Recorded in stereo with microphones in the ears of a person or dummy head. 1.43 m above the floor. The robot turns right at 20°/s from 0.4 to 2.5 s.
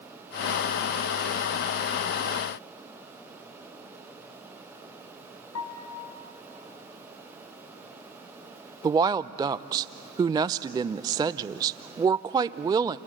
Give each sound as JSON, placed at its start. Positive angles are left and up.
{"t": 5.5, "sound": "a piano", "side_deg": 75, "distance_m": 1.7}
{"t": 8.8, "sound": "a woman speaking", "side_deg": -20, "distance_m": 0.5}